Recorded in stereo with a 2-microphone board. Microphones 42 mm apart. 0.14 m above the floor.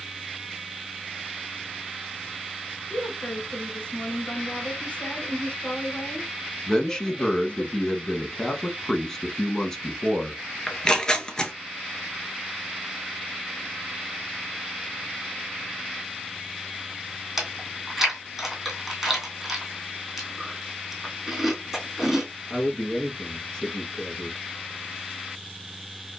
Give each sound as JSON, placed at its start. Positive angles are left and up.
{"t": 2.9, "sound": "a woman speaking", "side_deg": 35, "distance_m": 1.6}
{"t": 6.7, "sound": "a man speaking", "side_deg": 15, "distance_m": 1.1}
{"t": 10.7, "sound": "tearing paper", "side_deg": 15, "distance_m": 0.8}
{"t": 17.4, "sound": "chewing", "side_deg": -5, "distance_m": 1.8}
{"t": 22.5, "sound": "a man speaking", "side_deg": 20, "distance_m": 1.3}